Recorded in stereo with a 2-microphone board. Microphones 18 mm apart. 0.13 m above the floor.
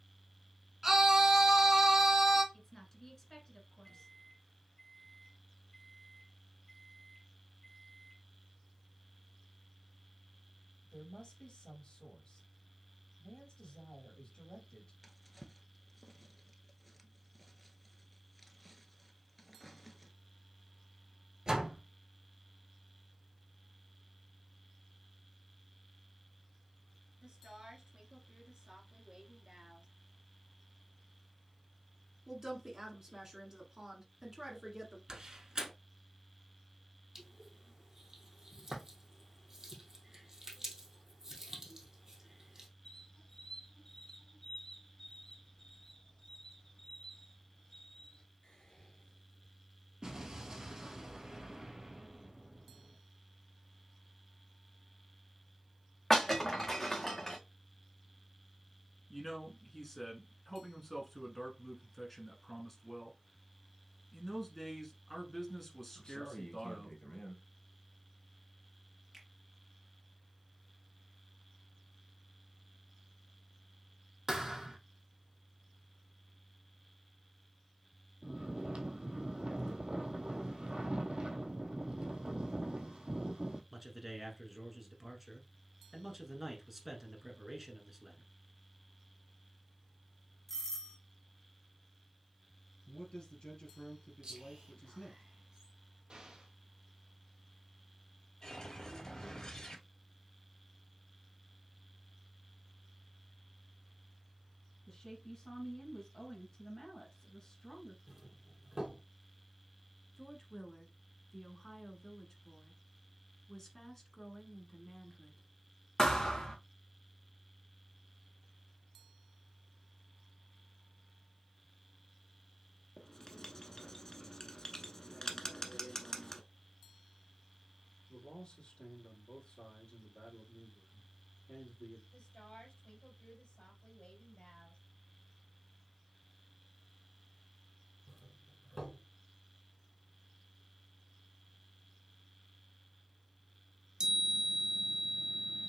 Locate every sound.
0.8 s a scream: 15° right (ahead or behind), 1.3 m
2.5 s a woman speaking: 25° left (ahead or behind), 1.2 m
3.9 s a microwave: 30° left (ahead or behind), 1.4 m
10.8 s a woman speaking: 50° left (ahead or behind), 3 m
15.0 s a drawer: 5° left (ahead or behind), 0.8 m
21.5 s a door slam: 40° right (ahead or behind), 1.5 m
27.2 s a woman speaking: 45° right (ahead or behind), 2 m
32.3 s a woman speaking: 25° right (ahead or behind), 1.4 m
35.1 s a door slam: 40° right (ahead or behind), 0.9 m
37.1 s crushing: 25° right (ahead or behind), 1.9 m
42.9 s a squeak: 35° left (ahead or behind), 3 m
48.4 s whispering: 55° left (ahead or behind), 3 m
50.0 s an explosion: 40° right (ahead or behind), 2 m
56.1 s breaking glass: 15° left (ahead or behind), 1.8 m
59.1 s a man speaking: 10° left (ahead or behind), 1.1 m
66.0 s a man speaking: 55° left (ahead or behind), 2.5 m
69.1 s a finger snap: 5° right (ahead or behind), 2 m
74.3 s a thud: 25° right (ahead or behind), 0.8 m
78.2 s snoring: 75° right (ahead or behind), 0.9 m
83.7 s a man speaking: 10° right (ahead or behind), 1.3 m
90.5 s a doorbell: 5° left (ahead or behind), 3 m
92.9 s a man speaking: 60° left (ahead or behind), 2 m
94.2 s whispering: 50° right (ahead or behind), 2.5 m
96.1 s an explosion: 65° right (ahead or behind), 1.5 m
98.4 s a whoosh: 45° left (ahead or behind), 3.5 m
104.9 s a woman speaking: 30° left (ahead or behind), 3 m
108.1 s a doorbell: 30° right (ahead or behind), 1.6 m
110.2 s a woman speaking: 25° left (ahead or behind), 1.2 m
116.0 s a thud: 35° left (ahead or behind), 1.1 m
123.0 s writing: 35° left (ahead or behind), 0.8 m
128.1 s a man speaking: 50° left (ahead or behind), 2.5 m
132.1 s a woman speaking: 65° left (ahead or behind), 3 m
138.1 s a doorbell: 15° left (ahead or behind), 1.5 m
144.0 s a chime: 45° right (ahead or behind), 1.7 m